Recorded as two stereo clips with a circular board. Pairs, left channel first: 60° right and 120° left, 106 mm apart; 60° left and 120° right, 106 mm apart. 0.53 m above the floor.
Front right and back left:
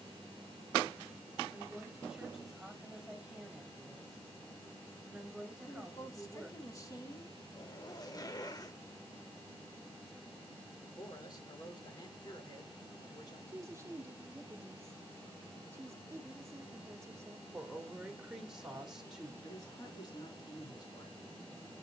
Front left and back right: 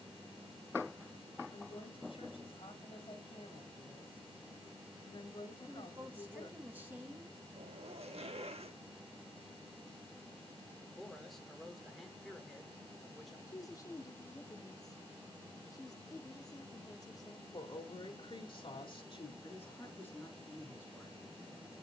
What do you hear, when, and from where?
1.5 s a woman speaking: 35° left, 2.5 m
5.7 s a woman speaking: 65° right, 1.4 m
7.5 s a zipper: 110° right, 0.7 m
10.8 s a man speaking: 30° right, 1.6 m
13.5 s a woman speaking: 75° left, 0.7 m
17.5 s a woman speaking: 35° left, 1.3 m
19.4 s a man speaking: 10° right, 4.5 m